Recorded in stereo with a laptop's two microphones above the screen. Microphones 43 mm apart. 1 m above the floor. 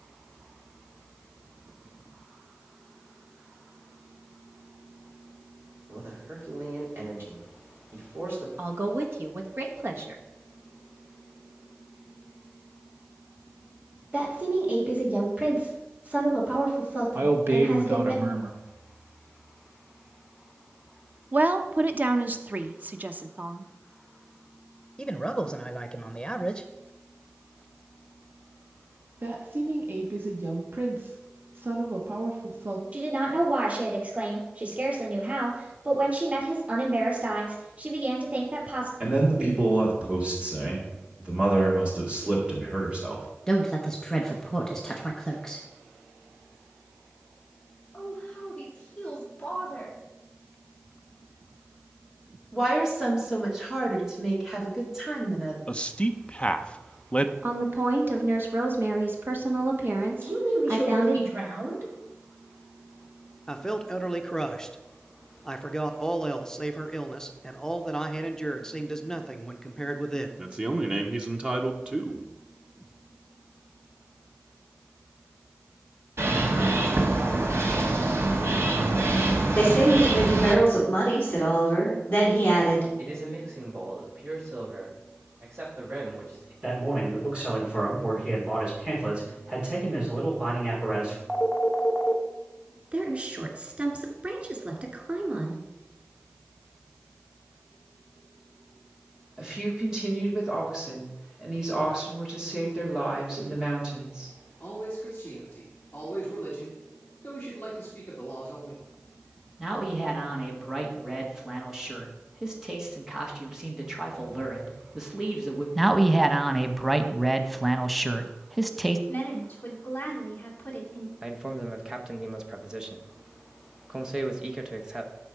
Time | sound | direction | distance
5.9 | a man speaking | 60° right (ahead or behind) | 2.5 m
8.6 | a woman speaking | 65° right (ahead or behind) | 1.2 m
14.1 | a woman speaking | 30° right (ahead or behind) | 2 m
17.1 | a man speaking | 60° right (ahead or behind) | 1.1 m
21.3 | a woman speaking | 40° right (ahead or behind) | 0.7 m
25.0 | a man speaking | 15° left (ahead or behind) | 0.7 m
29.2 | a woman speaking | 55° right (ahead or behind) | 1.2 m
32.9 | a woman speaking | 35° right (ahead or behind) | 3.5 m
39.0 | a man speaking | 25° right (ahead or behind) | 1.7 m
43.5 | a woman speaking | 10° left (ahead or behind) | 0.7 m
47.9 | a woman speaking | 20° left (ahead or behind) | 2 m
52.5 | a woman speaking | 10° right (ahead or behind) | 1.9 m
55.7 | a man speaking | 25° left (ahead or behind) | 0.5 m
57.4 | a woman speaking | 50° right (ahead or behind) | 1.3 m
60.2 | a woman speaking | 70° right (ahead or behind) | 3 m
63.5 | a man speaking | 15° left (ahead or behind) | 0.7 m
70.4 | a man speaking | 20° right (ahead or behind) | 0.9 m
76.2 | a bird | 75° right (ahead or behind) | 1.1 m
79.5 | a woman speaking | 25° left (ahead or behind) | 3 m
83.0 | a man speaking | 85° right | 4 m
86.6 | a man speaking | 25° right (ahead or behind) | 3 m
91.3 | a phone ringing | centre (ahead or behind) | 0.9 m
92.9 | a woman speaking | 35° right (ahead or behind) | 2.5 m
99.4 | a woman speaking | 15° right (ahead or behind) | 2.5 m
104.6 | a man speaking | 30° left (ahead or behind) | 1.9 m
109.6 | a man speaking | 10° right (ahead or behind) | 1.4 m
115.8 | a man speaking | centre (ahead or behind) | 0.9 m
119.1 | a woman speaking | 30° left (ahead or behind) | 2.5 m
121.2 | a man speaking | 15° right (ahead or behind) | 0.8 m